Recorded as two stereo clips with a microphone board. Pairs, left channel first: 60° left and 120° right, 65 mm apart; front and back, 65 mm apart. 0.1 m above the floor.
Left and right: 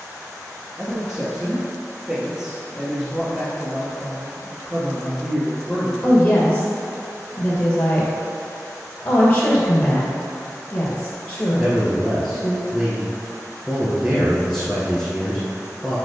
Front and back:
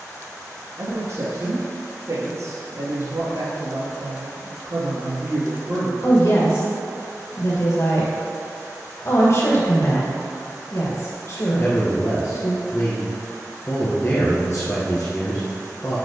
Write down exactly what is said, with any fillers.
Evidence that human faiths, that is, brought back to life by a clever idea of birth. Oh, yes. That is, I oh, I'm sure to come back. Yes, sure. Nevertheless, To Clayton, full of daring despite his years, thought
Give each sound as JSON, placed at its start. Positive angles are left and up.
{"t": 0.8, "sound": "a man speaking", "azimuth_deg": 160, "distance_m": 2.0}
{"t": 6.0, "sound": "a woman speaking", "azimuth_deg": 0, "distance_m": 2.0}
{"t": 11.6, "sound": "a man speaking", "azimuth_deg": -45, "distance_m": 1.6}